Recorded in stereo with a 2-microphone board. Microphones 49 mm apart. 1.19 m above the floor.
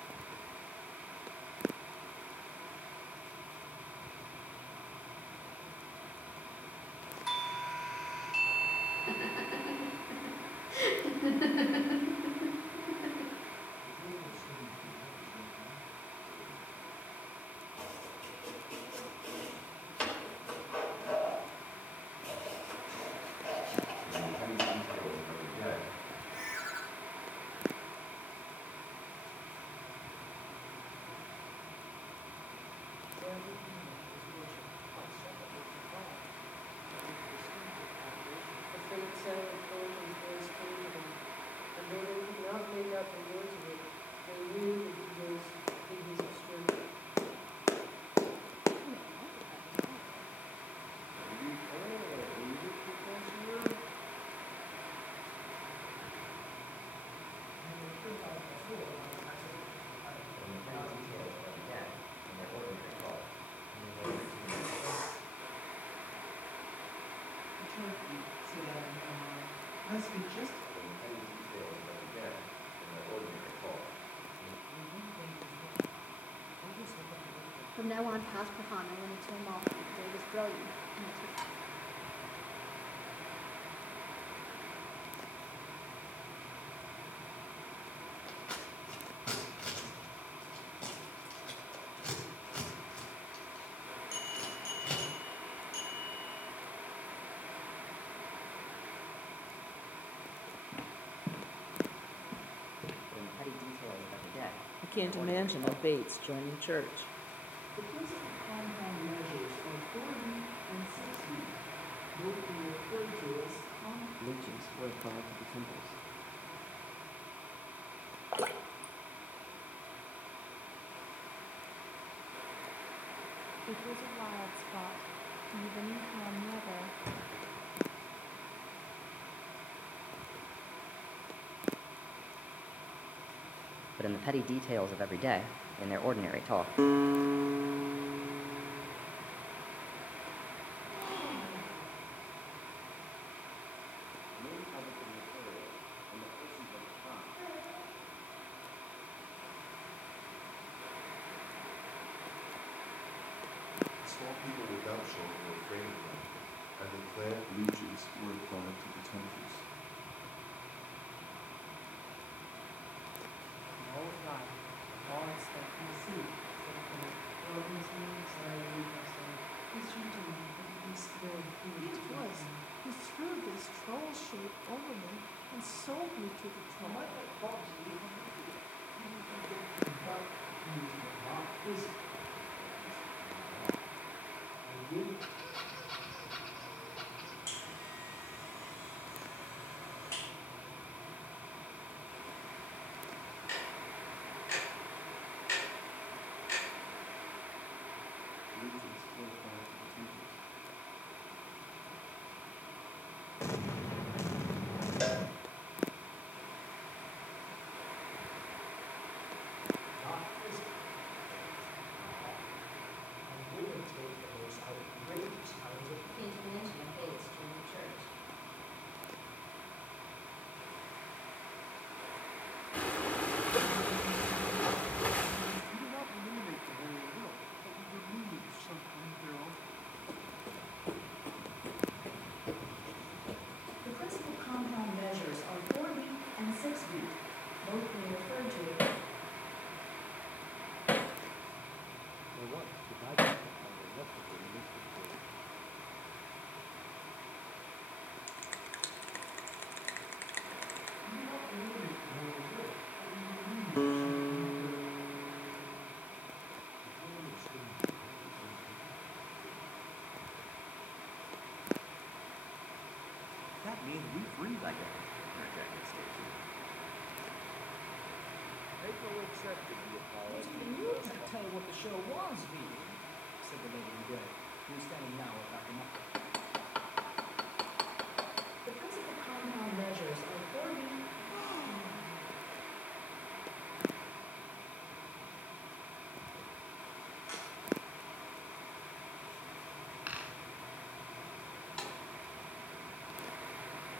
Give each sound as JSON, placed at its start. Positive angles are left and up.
{"t": 7.3, "sound": "a doorbell", "side_deg": -5, "distance_m": 0.9}
{"t": 9.1, "sound": "laughter", "side_deg": 85, "distance_m": 5.0}
{"t": 13.8, "sound": "a man speaking", "side_deg": 65, "distance_m": 6.5}
{"t": 17.8, "sound": "chopping", "side_deg": 25, "distance_m": 4.5}
{"t": 24.1, "sound": "a man speaking", "side_deg": 80, "distance_m": 6.5}
{"t": 26.3, "sound": "a ringtone", "side_deg": 50, "distance_m": 4.5}
{"t": 33.2, "sound": "a woman speaking", "side_deg": -25, "distance_m": 2.0}
{"t": 38.7, "sound": "a woman speaking", "side_deg": 10, "distance_m": 5.0}
{"t": 45.7, "sound": "a clap", "side_deg": 75, "distance_m": 0.8}
{"t": 48.8, "sound": "a woman speaking", "side_deg": -75, "distance_m": 1.6}
{"t": 51.2, "sound": "a man speaking", "side_deg": 85, "distance_m": 2.5}
{"t": 57.6, "sound": "a man speaking", "side_deg": 40, "distance_m": 9.0}
{"t": 60.4, "sound": "a man speaking", "side_deg": 80, "distance_m": 6.5}
{"t": 64.0, "sound": "crushing", "side_deg": 35, "distance_m": 5.5}
{"t": 67.6, "sound": "a woman speaking", "side_deg": 70, "distance_m": 9.0}
{"t": 70.7, "sound": "a man speaking", "side_deg": 60, "distance_m": 4.0}
{"t": 74.7, "sound": "a man speaking", "side_deg": -50, "distance_m": 2.0}
{"t": 77.8, "sound": "a woman speaking", "side_deg": -10, "distance_m": 1.4}
{"t": 81.4, "sound": "dishes clattering", "side_deg": 5, "distance_m": 1.5}
{"t": 88.3, "sound": "scissors", "side_deg": 20, "distance_m": 3.5}
{"t": 94.1, "sound": "a bell", "side_deg": 65, "distance_m": 9.0}
{"t": 100.7, "sound": "footsteps", "side_deg": 45, "distance_m": 1.7}
{"t": 103.1, "sound": "a man speaking", "side_deg": 55, "distance_m": 2.0}
{"t": 104.8, "sound": "a woman speaking", "side_deg": 45, "distance_m": 0.5}
{"t": 107.8, "sound": "a woman speaking", "side_deg": -15, "distance_m": 3.0}
{"t": 114.2, "sound": "a man speaking", "side_deg": -10, "distance_m": 1.1}
{"t": 118.3, "sound": "dripping", "side_deg": -50, "distance_m": 1.1}
{"t": 123.7, "sound": "a woman speaking", "side_deg": 30, "distance_m": 1.2}
{"t": 127.0, "sound": "a thud", "side_deg": -55, "distance_m": 1.9}
{"t": 134.0, "sound": "a man speaking", "side_deg": -25, "distance_m": 0.6}
{"t": 136.8, "sound": "a guitar", "side_deg": -55, "distance_m": 1.0}
{"t": 140.8, "sound": "a gasp", "side_deg": 35, "distance_m": 2.5}
{"t": 144.3, "sound": "a man speaking", "side_deg": 65, "distance_m": 2.5}
{"t": 147.3, "sound": "a child speaking", "side_deg": 70, "distance_m": 5.0}
{"t": 154.0, "sound": "a man speaking", "side_deg": 75, "distance_m": 3.5}
{"t": 157.5, "sound": "a man speaking", "side_deg": 85, "distance_m": 1.9}
{"t": 163.8, "sound": "a man speaking", "side_deg": 60, "distance_m": 1.9}
{"t": 165.8, "sound": "a woman speaking", "side_deg": 10, "distance_m": 5.0}
{"t": 169.7, "sound": "a woman speaking", "side_deg": -10, "distance_m": 3.0}
{"t": 171.8, "sound": "a woman speaking", "side_deg": 10, "distance_m": 1.6}
{"t": 176.8, "sound": "a woman speaking", "side_deg": 10, "distance_m": 3.0}
{"t": 179.8, "sound": "a man speaking", "side_deg": 60, "distance_m": 7.0}
{"t": 181.2, "sound": "a man speaking", "side_deg": 80, "distance_m": 3.5}
{"t": 185.2, "sound": "a squeak", "side_deg": 15, "distance_m": 3.5}
{"t": 187.5, "sound": "a buzzer", "side_deg": 70, "distance_m": 6.0}
{"t": 193.5, "sound": "ticking", "side_deg": 60, "distance_m": 9.0}
{"t": 198.6, "sound": "a man speaking", "side_deg": 65, "distance_m": 2.0}
{"t": 203.4, "sound": "an explosion", "side_deg": 65, "distance_m": 0.7}
{"t": 205.0, "sound": "a cowbell", "side_deg": 15, "distance_m": 1.4}
{"t": 209.9, "sound": "a man speaking", "side_deg": 30, "distance_m": 5.5}
{"t": 216.0, "sound": "a woman speaking", "side_deg": 60, "distance_m": 7.0}
{"t": 222.7, "sound": "breathing", "side_deg": 30, "distance_m": 1.4}
{"t": 225.7, "sound": "a man speaking", "side_deg": 10, "distance_m": 1.7}
{"t": 229.7, "sound": "running footsteps", "side_deg": 35, "distance_m": 3.5}
{"t": 233.8, "sound": "a woman speaking", "side_deg": 85, "distance_m": 6.5}
{"t": 238.8, "sound": "hammering", "side_deg": 35, "distance_m": 0.7}
{"t": 242.4, "sound": "a man speaking", "side_deg": -60, "distance_m": 0.9}
{"t": 248.3, "sound": "a finger snap", "side_deg": 45, "distance_m": 0.8}
{"t": 251.1, "sound": "a man speaking", "side_deg": 40, "distance_m": 6.5}
{"t": 253.8, "sound": "a guitar", "side_deg": 55, "distance_m": 1.1}
{"t": 256.8, "sound": "a man speaking", "side_deg": 80, "distance_m": 3.5}
{"t": 263.6, "sound": "a man speaking", "side_deg": -55, "distance_m": 1.2}
{"t": 268.8, "sound": "a man speaking", "side_deg": -70, "distance_m": 0.9}
{"t": 270.3, "sound": "a man speaking", "side_deg": 40, "distance_m": 1.8}
{"t": 275.9, "sound": "hammering", "side_deg": 30, "distance_m": 1.1}
{"t": 278.7, "sound": "a woman speaking", "side_deg": -20, "distance_m": 3.5}
{"t": 281.2, "sound": "a gasp", "side_deg": 65, "distance_m": 0.8}
{"t": 287.3, "sound": "a camera shutter", "side_deg": 65, "distance_m": 8.5}
{"t": 290.1, "sound": "a dropped coin", "side_deg": -30, "distance_m": 1.6}
{"t": 291.8, "sound": "a snare drum", "side_deg": 20, "distance_m": 2.5}